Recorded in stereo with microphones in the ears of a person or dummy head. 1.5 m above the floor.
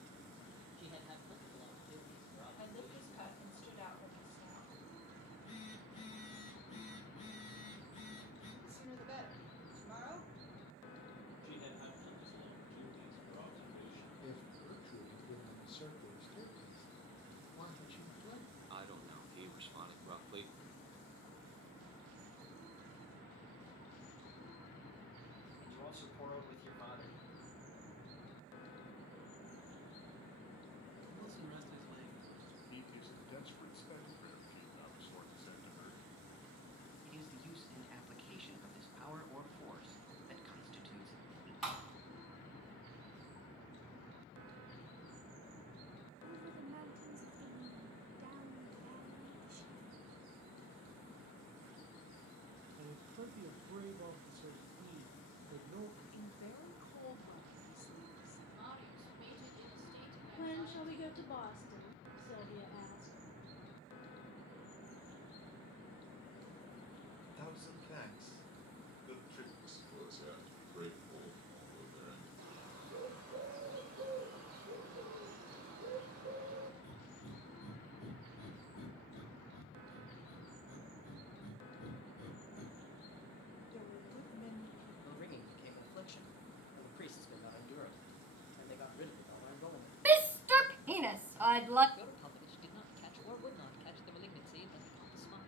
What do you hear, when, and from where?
0.8 s a man speaking: 5° left (ahead or behind), 1.6 m
2.5 s a woman speaking: 30° left (ahead or behind), 2.5 m
5.2 s a phone buzzing: 30° left (ahead or behind), 1.4 m
8.6 s a woman speaking: centre (ahead or behind), 3.5 m
11.4 s a man speaking: 85° left, 3 m
14.2 s a man speaking: 35° left (ahead or behind), 1.7 m
18.7 s a man speaking: 35° right (ahead or behind), 0.8 m
25.6 s a man speaking: 35° left (ahead or behind), 3 m
31.1 s a man speaking: 75° right (ahead or behind), 1.6 m
32.7 s a man speaking: 25° left (ahead or behind), 1.0 m
37.0 s a man speaking: 5° right (ahead or behind), 1.4 m
41.6 s a thud: 5° left (ahead or behind), 4 m
46.2 s a woman speaking: 55° right (ahead or behind), 0.7 m
52.8 s a man speaking: 50° right (ahead or behind), 0.6 m
56.1 s a woman speaking: 75° left (ahead or behind), 1.3 m
58.5 s a woman speaking: 25° right (ahead or behind), 2.5 m
60.4 s a woman speaking: 50° left (ahead or behind), 0.6 m
67.2 s a man speaking: 20° left (ahead or behind), 1.8 m
69.6 s a man speaking: 20° right (ahead or behind), 3.5 m
72.4 s a bird: 50° right (ahead or behind), 2.5 m
76.8 s breathing: 80° left, 3.5 m
83.7 s a woman speaking: 40° left (ahead or behind), 1.2 m
85.0 s a man speaking: 60° left (ahead or behind), 1.4 m
90.0 s a shout: 5° right (ahead or behind), 0.6 m
92.0 s a man speaking: 40° left (ahead or behind), 1.0 m